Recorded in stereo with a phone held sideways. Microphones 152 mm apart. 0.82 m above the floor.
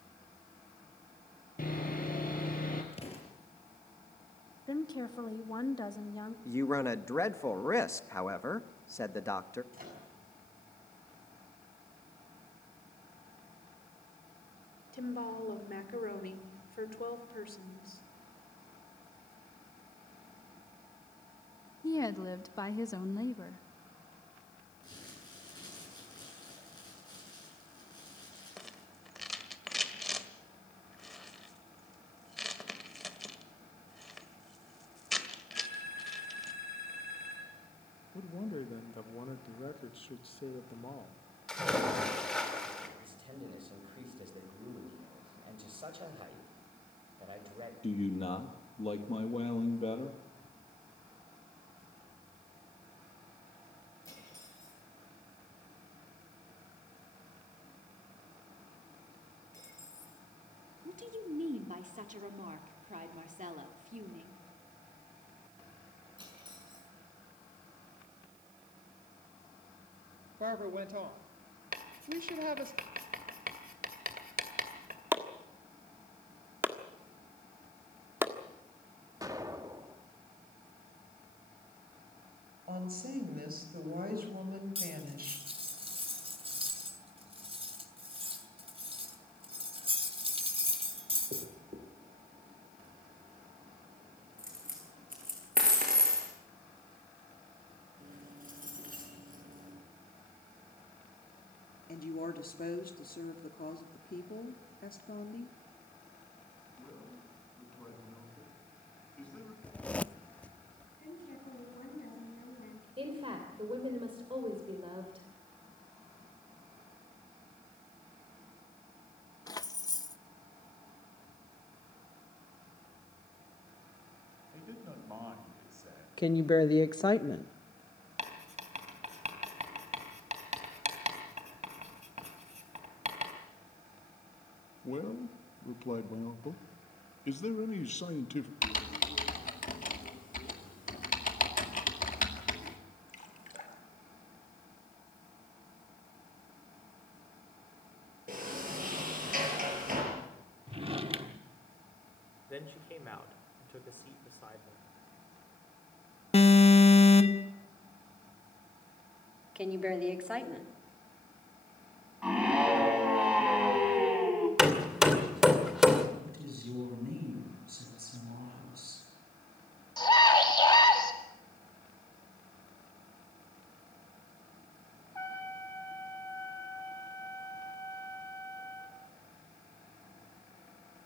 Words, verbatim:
Trim carefully one dozen young... You run a dreadful risk, however, said the doctor. Timbal of macaroni for twelve persons. He had lived by his own labor. Would wonder then that one of the records should say at the mall. Its tenderness increased as they grew in years, and to such a height that I dread. Do you not like my wailing better? What do you mean by such a remark? Cried Marcella, fuming. Barbara went on. We should have a... On saying this, the wise woman vanished. And you are disposed to serve the cause of the people? Asked Gandhi. Well, replied Malcolm. Is there a... In fact, the women must always be loved. I did not mind, it said. Can you bear the excitement? Well, replied my uncle, is there any scientific... Then she came out and took a seat beside him. Can you bear the excitement?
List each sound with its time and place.
1.6 s sawing: 70° left (ahead or behind), 3.5 m
2.9 s an explosion: 40° left (ahead or behind), 4 m
4.7 s a woman speaking: 25° left (ahead or behind), 1.2 m
6.5 s a man speaking: 20° left (ahead or behind), 0.9 m
9.7 s a microwave: 70° right (ahead or behind), 6.5 m
14.9 s a woman speaking: 75° left (ahead or behind), 2 m
21.8 s a woman speaking: 25° left (ahead or behind), 0.9 m
24.8 s crumpling: 30° left (ahead or behind), 9 m
28.6 s a rattle: centre (ahead or behind), 1.7 m
35.5 s a phone ringing: 80° right, 10 m
38.1 s a man speaking: 40° left (ahead or behind), 1.2 m
41.5 s a splash: 5° left (ahead or behind), 5.5 m
43.0 s a man speaking: 35° right (ahead or behind), 4 m
47.8 s a man speaking: 45° left (ahead or behind), 1.4 m
54.0 s cutlery clinking: 25° left (ahead or behind), 9.5 m
60.9 s a woman speaking: 55° right (ahead or behind), 1.5 m
66.2 s cutlery clinking: 30° right (ahead or behind), 6 m
70.4 s a woman speaking: 70° right (ahead or behind), 1.6 m
71.7 s writing: 70° right (ahead or behind), 2.5 m
75.1 s chopping: 15° right (ahead or behind), 1.5 m
79.2 s an explosion: 25° right (ahead or behind), 1.5 m
82.7 s a woman speaking: 80° right, 5.5 m
84.8 s cutlery clinking: 40° right (ahead or behind), 2.5 m
91.3 s a dropped coin: 70° right (ahead or behind), 4.5 m
98.0 s keys jangling: 65° right (ahead or behind), 7.5 m
101.9 s a woman speaking: 75° left (ahead or behind), 1.3 m
106.8 s a man speaking: 5° left (ahead or behind), 9 m
109.6 s a zipper: 10° left (ahead or behind), 0.5 m
111.0 s a woman speaking: 65° left (ahead or behind), 7 m
113.0 s a woman speaking: 35° right (ahead or behind), 3 m
119.5 s keys jangling: 25° left (ahead or behind), 0.6 m
124.5 s a man speaking: 20° right (ahead or behind), 4 m
126.2 s a woman speaking: 30° left (ahead or behind), 0.5 m
128.2 s writing: 50° right (ahead or behind), 3 m
134.8 s a man speaking: 50° left (ahead or behind), 1.0 m
138.6 s typing on a keyboard: 65° left (ahead or behind), 2 m
143.1 s dripping: 55° left (ahead or behind), 2.5 m
148.3 s a sliding door: 70° right (ahead or behind), 7.5 m
150.7 s a drawer: 40° right (ahead or behind), 1.2 m
152.5 s a man speaking: 10° left (ahead or behind), 2.5 m
156.3 s an alarm: 45° left (ahead or behind), 0.8 m
159.6 s a woman speaking: 5° right (ahead or behind), 2.5 m
162.2 s a scream: 5° right (ahead or behind), 6 m
164.6 s hammering: 5° right (ahead or behind), 2.5 m
166.2 s a woman speaking: 80° right, 6.5 m
170.0 s a scream: 30° left (ahead or behind), 2 m
175.2 s a trumpet: 20° left (ahead or behind), 4.5 m